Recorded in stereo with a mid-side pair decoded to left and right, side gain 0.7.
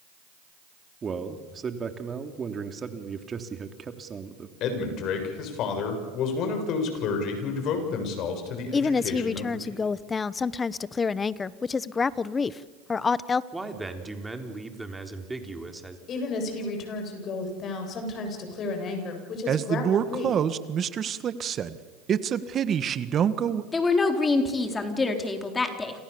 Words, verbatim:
Well, said Bechamel, wondering suddenly if Jessie had kept some of the. Edmund Drake, his father, was one of those clergy who devote themselves to the Even as he returns who goeth down, sometimes to clear an anchor, which is grappled reef, or aught else. Why then do men leave them as ambiguous as... Even as he returns who goeth down, sometimes to clear an anchor, which is As the door reef. Closed, Mister Slick said, "It's a pity she don't go..." There were no green peas on the dinner table that day.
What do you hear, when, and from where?
1.0 s a man speaking: 30° right, 3 m
4.6 s a man speaking: 55° left, 7.5 m
8.7 s a woman speaking: 25° left, 1.0 m
13.5 s a man speaking: 10° right, 4 m
16.1 s a woman speaking: 45° left, 7.5 m
19.5 s a man speaking: 35° right, 1.6 m
23.7 s a woman speaking: 20° left, 4 m